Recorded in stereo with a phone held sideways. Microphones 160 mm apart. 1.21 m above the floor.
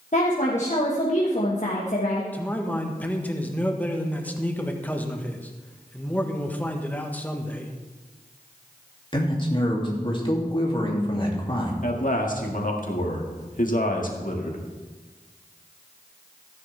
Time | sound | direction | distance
0.1 | a woman speaking | 50° left (ahead or behind) | 1.5 m
2.3 | a man speaking | 10° left (ahead or behind) | 1.3 m
9.1 | a man speaking | 35° left (ahead or behind) | 2.5 m
11.8 | a man speaking | 60° left (ahead or behind) | 1.9 m